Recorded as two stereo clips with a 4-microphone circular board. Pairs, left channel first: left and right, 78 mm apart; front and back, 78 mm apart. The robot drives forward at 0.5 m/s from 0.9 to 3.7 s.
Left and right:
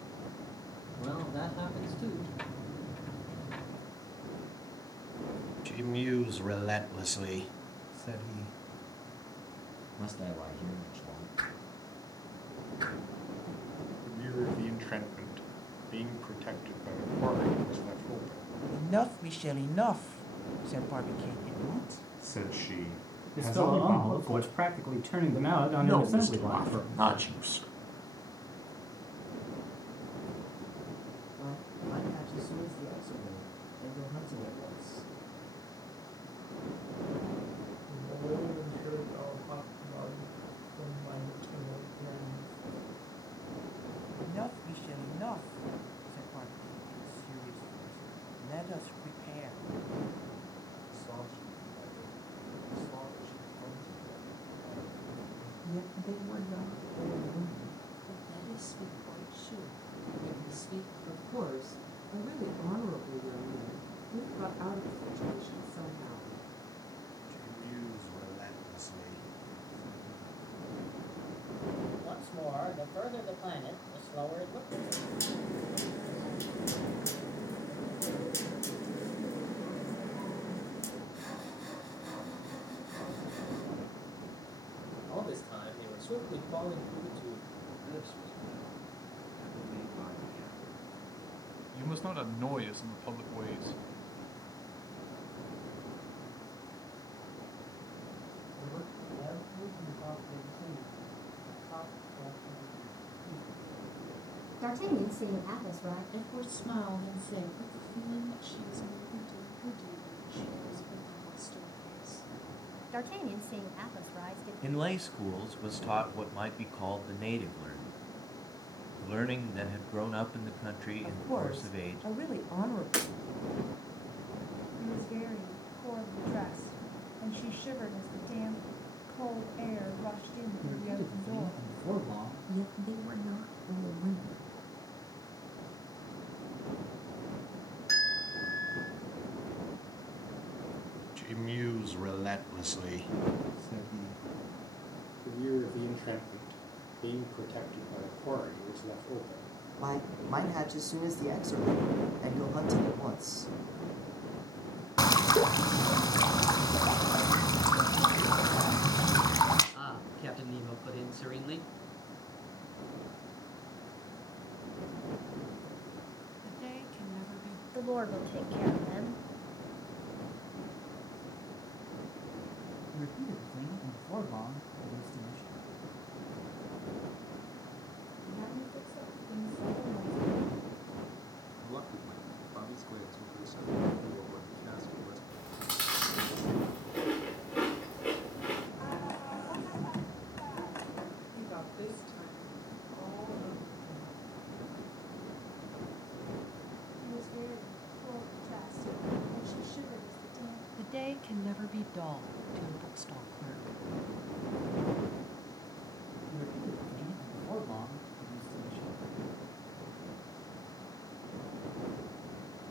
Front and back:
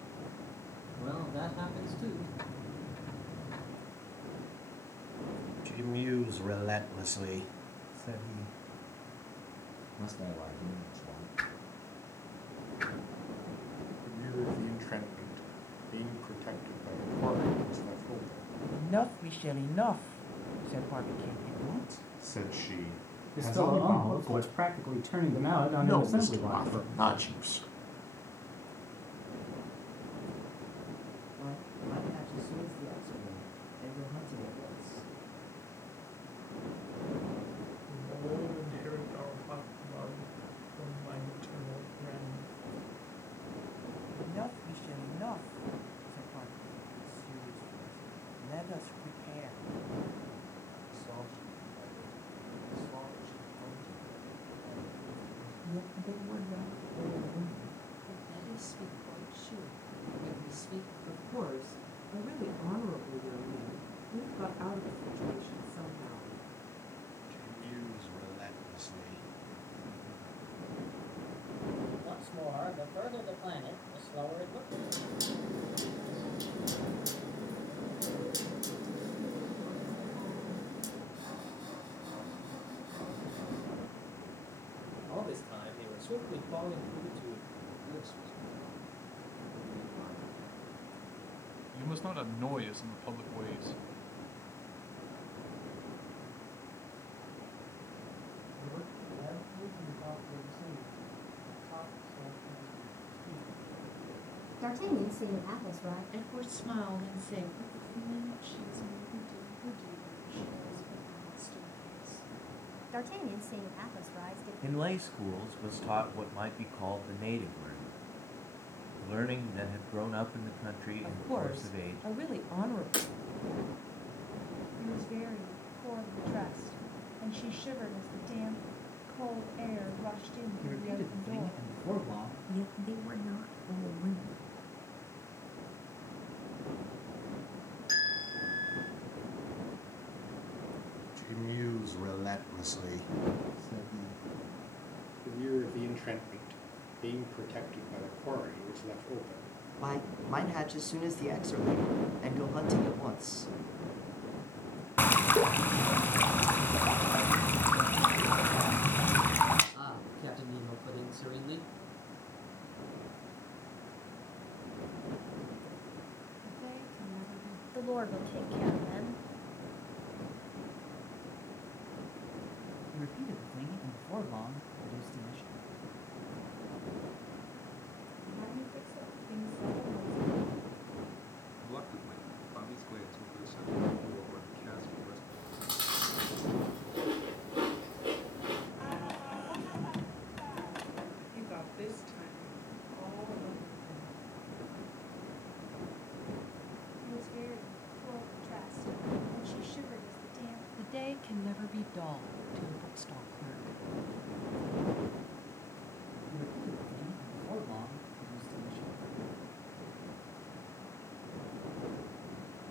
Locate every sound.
1.0 s a man speaking: 130° left, 5.5 m; by 2.3 s 135° left, 6 m
5.7 s a man speaking: 175° left, 1.7 m
10.0 s a man speaking: 10° left, 1.7 m
11.4 s a whoosh: 80° right, 4.5 m
14.1 s a man speaking: 20° right, 1.7 m
18.7 s a woman speaking: 10° left, 0.9 m
21.6 s a man speaking: 45° left, 1.5 m
23.4 s a man speaking: 150° right, 1.6 m
25.8 s a man speaking: 45° right, 1.7 m
31.4 s a man speaking: 105° left, 6 m
37.9 s a woman speaking: 100° right, 3.5 m
44.1 s a woman speaking: 40° left, 1.3 m
50.9 s a man speaking: 135° left, 6.5 m
55.6 s a woman speaking: 135° left, 6.5 m
58.1 s a woman speaking: 125° left, 7 m
61.1 s a woman speaking: 125° right, 2.5 m
67.3 s a man speaking: 105° left, 2.0 m
72.0 s a man speaking: 160° left, 5.5 m
74.7 s knocking: 145° left, 2.5 m
81.1 s sawing: straight behind, 4 m
85.1 s a man speaking: 115° left, 5.5 m
87.7 s a man speaking: 160° right, 3 m
91.7 s a man speaking: 130° right, 1.0 m
98.6 s a man speaking: 160° left, 6 m
104.6 s a woman speaking: 135° right, 2.0 m
106.1 s a woman speaking: 95° left, 3 m
107.6 s a woman speaking: 115° left, 7.5 m
112.9 s a woman speaking: 145° right, 1.1 m
114.6 s a man speaking: 175° right, 1.1 m
121.0 s a woman speaking: 80° left, 1.0 m
122.9 s breaking glass: 10° right, 3.5 m
124.8 s a woman speaking: 120° left, 1.4 m
130.6 s a man speaking: 75° right, 3 m
132.5 s a woman speaking: 65° right, 2.5 m
137.9 s a bell: 140° left, 5.5 m
141.2 s a man speaking: 10° right, 1.4 m
145.2 s a man speaking: 85° left, 3.5 m
149.8 s a man speaking: 80° right, 2 m
155.0 s a bird: 60° left, 1.1 m
159.7 s a man speaking: 165° left, 3 m
166.4 s a woman speaking: 175° left, 1.2 m
167.7 s a woman speaking: 45° right, 1.2 m
172.9 s a man speaking: 85° left, 1.1 m
178.3 s a woman speaking: 120° left, 5.5 m
181.6 s a man speaking: 75° right, 2.0 m
185.3 s chewing: 160° left, 4.5 m
188.8 s singing: 90° left, 1.3 m
191.3 s a woman speaking: 90° left, 4.5 m
197.0 s a woman speaking: 95° right, 2.5 m
200.8 s a woman speaking: 40° right, 1.0 m
206.3 s a man speaking: 160° left, 6 m